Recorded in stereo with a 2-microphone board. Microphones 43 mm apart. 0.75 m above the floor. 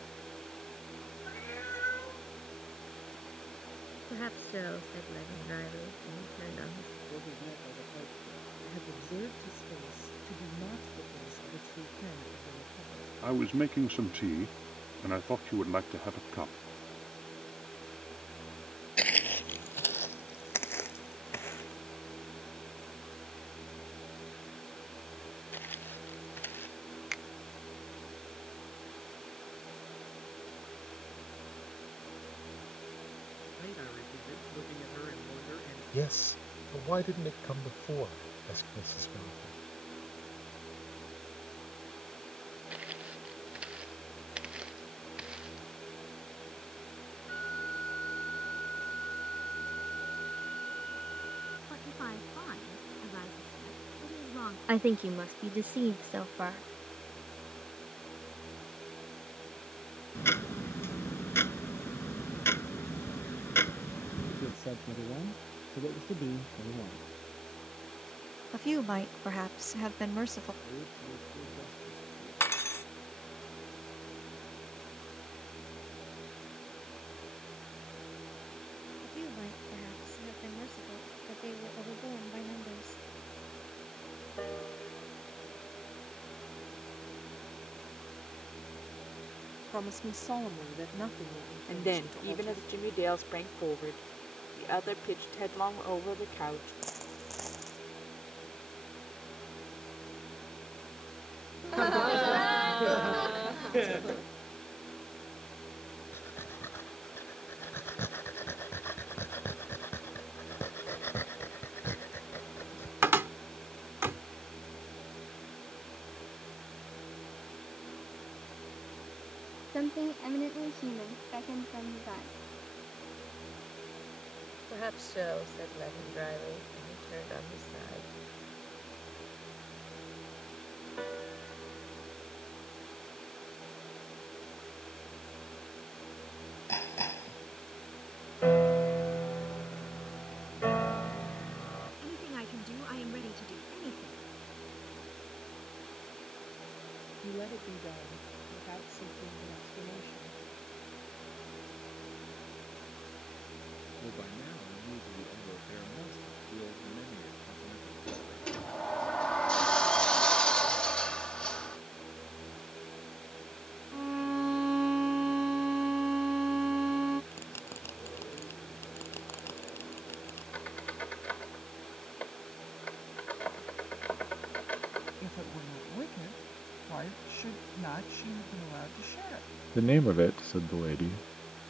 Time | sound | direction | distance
1.3 | a cat meowing | 60° left (ahead or behind) | ?
4.1 | a woman speaking | 50° left (ahead or behind) | ?
7.1 | a man speaking | 60° left (ahead or behind) | ?
8.7 | a woman speaking | 65° left (ahead or behind) | ?
13.2 | a man speaking | 35° right (ahead or behind) | ?
19.0 | footsteps | 30° left (ahead or behind) | ?
25.5 | footsteps | 50° left (ahead or behind) | ?
27.1 | a finger snap | 10° right (ahead or behind) | ?
33.6 | a man speaking | 55° left (ahead or behind) | ?
35.9 | a man speaking | 60° left (ahead or behind) | ?
42.7 | footsteps | 35° right (ahead or behind) | ?
47.3 | a flute | 30° left (ahead or behind) | ?
51.7 | a woman speaking | 45° left (ahead or behind) | ?
54.7 | a woman speaking | 40° right (ahead or behind) | ?
60.1 | ticking | 70° left (ahead or behind) | ?
64.4 | a man speaking | 80° left | ?
68.5 | a woman speaking | 5° left (ahead or behind) | ?
70.6 | a man speaking | 65° left (ahead or behind) | ?
72.4 | cutlery clinking | 70° left (ahead or behind) | ?
79.0 | a woman speaking | 10° left (ahead or behind) | ?
84.4 | a piano | 35° left (ahead or behind) | ?
89.7 | a woman speaking | centre (ahead or behind) | ?
91.7 | a woman speaking | 70° left (ahead or behind) | ?
96.8 | a dropped coin | 5° left (ahead or behind) | ?
101.6 | laughter | 10° right (ahead or behind) | ?
106.1 | breathing | 60° left (ahead or behind) | ?
113.0 | a cupboard door | 65° right (ahead or behind) | ?
119.7 | a woman speaking | 10° left (ahead or behind) | ?
124.7 | a woman speaking | 5° right (ahead or behind) | ?
131.0 | a piano | 15° right (ahead or behind) | ?
136.7 | hammering | 80° left | ?
138.4 | a piano | 55° left (ahead or behind) | ?
142.0 | a woman speaking | 5° left (ahead or behind) | ?
147.2 | a woman speaking | 75° left (ahead or behind) | ?
154.0 | a man speaking | 75° left (ahead or behind) | ?
158.1 | a sliding door | 20° left (ahead or behind) | ?
163.9 | a violin | 20° right (ahead or behind) | ?
167.3 | a bell | 65° left (ahead or behind) | ?
170.5 | a squeak | 35° left (ahead or behind) | ?
175.2 | a woman speaking | 80° left | ?
179.8 | a man speaking | 35° left (ahead or behind) | ?